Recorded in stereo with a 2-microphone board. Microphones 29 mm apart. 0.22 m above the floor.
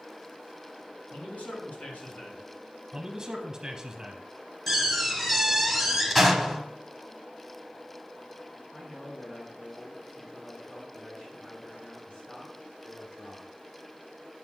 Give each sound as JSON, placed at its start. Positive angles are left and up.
{"t": 1.1, "sound": "a man speaking", "side_deg": 55, "distance_m": 2.5}
{"t": 2.9, "sound": "a man speaking", "side_deg": -25, "distance_m": 1.0}
{"t": 4.7, "sound": "a door slam", "side_deg": 0, "distance_m": 0.8}
{"t": 8.7, "sound": "a man speaking", "side_deg": 35, "distance_m": 4.0}